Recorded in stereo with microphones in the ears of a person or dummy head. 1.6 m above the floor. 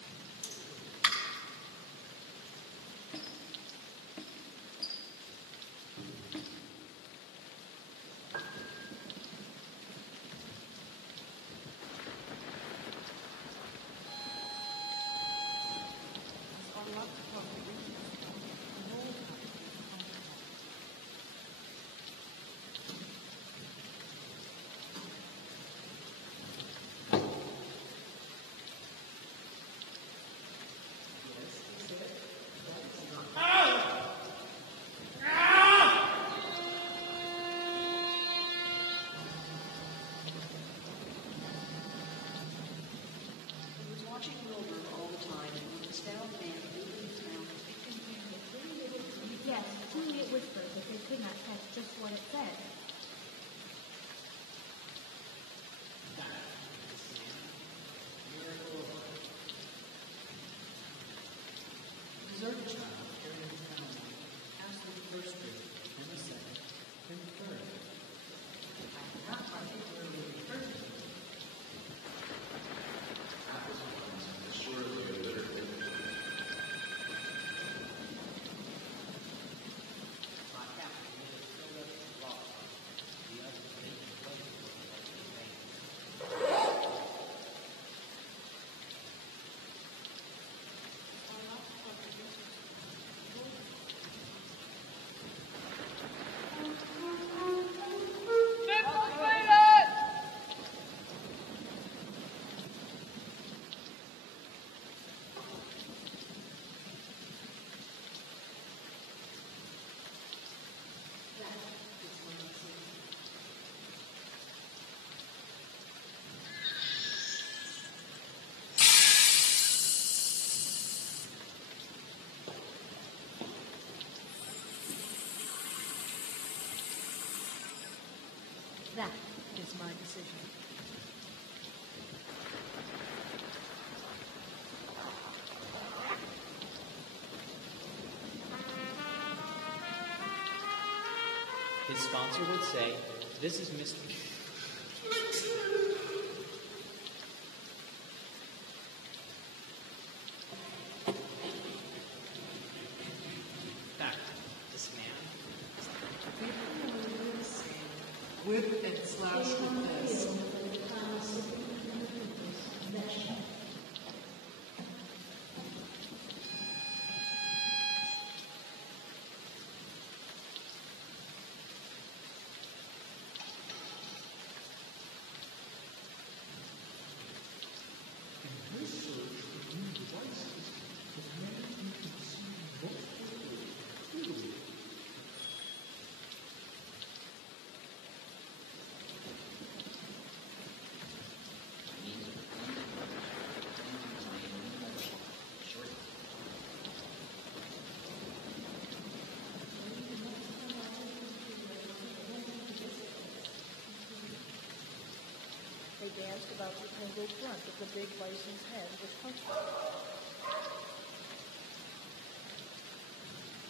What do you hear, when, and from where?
0.4 s a pop: centre (ahead or behind), 1.7 m
3.1 s a squeak: centre (ahead or behind), 1.3 m
6.0 s a cupboard door: 55° right (ahead or behind), 1.8 m
8.3 s a piano: 20° right (ahead or behind), 0.6 m
14.1 s a violin: 25° left (ahead or behind), 0.8 m
16.6 s a woman speaking: 45° right (ahead or behind), 0.8 m
22.8 s a splash: 30° right (ahead or behind), 1.2 m
26.4 s a doorbell: 55° left (ahead or behind), 0.7 m
31.1 s a woman speaking: 80° right, 1.2 m
33.4 s a scream: 20° right (ahead or behind), 1.1 m
36.3 s a violin: 30° right (ahead or behind), 1.8 m
39.1 s a phone buzzing: 35° right (ahead or behind), 3 m
43.8 s a woman speaking: 5° left (ahead or behind), 3 m
47.7 s a woman speaking: 45° right (ahead or behind), 3 m
49.4 s a woman speaking: 85° left, 0.5 m
56.0 s a man speaking: 35° right (ahead or behind), 3 m
62.2 s a man speaking: 55° right (ahead or behind), 1.8 m
69.0 s a man speaking: 5° right (ahead or behind), 4.5 m
73.5 s a man speaking: 35° right (ahead or behind), 5 m
75.8 s a phone ringing: centre (ahead or behind), 1.1 m
80.5 s a man speaking: 10° right (ahead or behind), 1.5 m
86.2 s a zipper: 5° right (ahead or behind), 1.8 m
91.1 s a woman speaking: 55° left (ahead or behind), 1.0 m
96.5 s a flute: 5° left (ahead or behind), 2 m
98.7 s a shout: centre (ahead or behind), 0.9 m
105.4 s a thud: 55° right (ahead or behind), 2.5 m
111.3 s a woman speaking: 40° right (ahead or behind), 4 m
116.5 s a baby crying: 40° left (ahead or behind), 1.0 m
118.8 s a hiss: 40° left (ahead or behind), 1.2 m
122.5 s footsteps: 25° right (ahead or behind), 1.7 m; by 125.0 s 45° right (ahead or behind), 5 m
124.0 s a running tap: 45° left (ahead or behind), 0.9 m
128.9 s a woman speaking: 10° right (ahead or behind), 0.5 m
134.8 s a zipper: 15° right (ahead or behind), 0.5 m
138.5 s a trumpet: 55° left (ahead or behind), 0.7 m
141.9 s a man speaking: 45° right (ahead or behind), 1.1 m
144.1 s a sneeze: 55° right (ahead or behind), 3 m
150.5 s cutlery clinking: 35° right (ahead or behind), 0.7 m
153.8 s a man speaking: 40° right (ahead or behind), 1.1 m
156.3 s a woman speaking: 40° right (ahead or behind), 2 m
159.2 s a woman speaking: 45° right (ahead or behind), 2.5 m
163.3 s footsteps: centre (ahead or behind), 3 m; by 166.3 s 60° right (ahead or behind), 3 m
166.4 s a violin: 75° right (ahead or behind), 2 m
173.4 s a dropped coin: 10° left (ahead or behind), 6 m
178.4 s a man speaking: 65° right (ahead or behind), 1.3 m
185.3 s a bell: 15° left (ahead or behind), 4.5 m
191.9 s a man speaking: 5° right (ahead or behind), 2.5 m
195.0 s a clunk: 35° left (ahead or behind), 1.1 m
199.7 s a woman speaking: 40° right (ahead or behind), 3.5 m
206.0 s a woman speaking: 15° left (ahead or behind), 0.6 m
209.4 s a shout: 40° right (ahead or behind), 1.8 m